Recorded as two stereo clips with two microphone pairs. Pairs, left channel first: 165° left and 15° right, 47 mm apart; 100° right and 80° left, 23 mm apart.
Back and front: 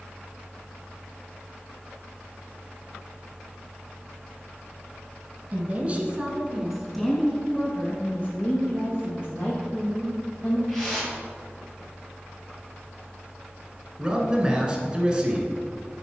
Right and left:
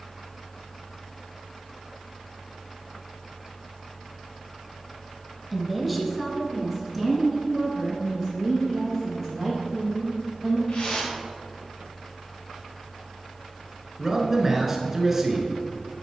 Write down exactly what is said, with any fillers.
And then she saw the bear standing before her in his green dress and his light blue Plymouth hat. Rub the mask to receive.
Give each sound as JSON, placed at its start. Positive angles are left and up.
{"t": 5.5, "sound": "a woman speaking", "azimuth_deg": -5, "distance_m": 1.5}
{"t": 10.7, "sound": "a whoosh", "azimuth_deg": -115, "distance_m": 3.0}
{"t": 14.0, "sound": "a man speaking", "azimuth_deg": 30, "distance_m": 1.3}